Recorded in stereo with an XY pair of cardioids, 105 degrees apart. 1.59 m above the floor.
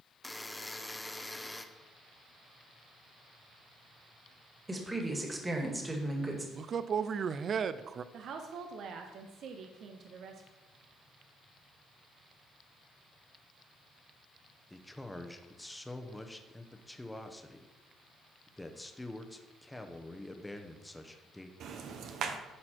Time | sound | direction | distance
0.2 | a buzzer | 10° left | 0.8 m
4.7 | a woman speaking | 20° right | 1.9 m
6.5 | a man speaking | 45° right | 0.5 m
8.1 | a woman speaking | 65° right | 0.8 m
14.7 | a man speaking | 10° left | 0.9 m
21.6 | ticking | 70° right | 1.0 m